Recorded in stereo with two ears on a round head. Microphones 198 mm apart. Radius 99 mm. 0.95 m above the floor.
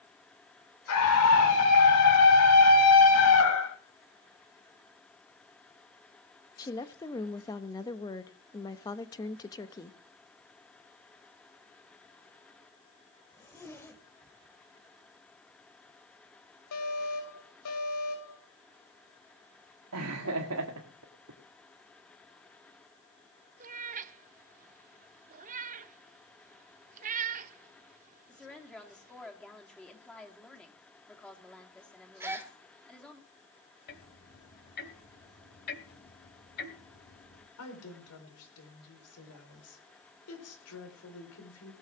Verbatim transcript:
She left the room without another word, and my father turned to Turkey. Surrender on the score of gallantry implies learning, recalls Melanthus and Amulinus, and his own... I don't understand you, said Alice. It's dreadfully confusing.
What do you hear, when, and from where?
0.9 s a scream: 80° left, 4.5 m; by 3.8 s 60° left (ahead or behind), 1.7 m
6.6 s a woman speaking: 15° left (ahead or behind), 1.0 m
13.3 s a zipper: 10° left (ahead or behind), 1.7 m
16.7 s an alarm: 85° left, 4 m
19.9 s laughter: 80° right, 1.7 m
23.6 s a cat meowing: 35° right (ahead or behind), 0.6 m
28.3 s a woman speaking: 5° left (ahead or behind), 2.5 m
32.2 s a gasp: 10° right (ahead or behind), 1.4 m
33.9 s ticking: 50° left (ahead or behind), 1.4 m
37.6 s a woman speaking: 80° left, 4 m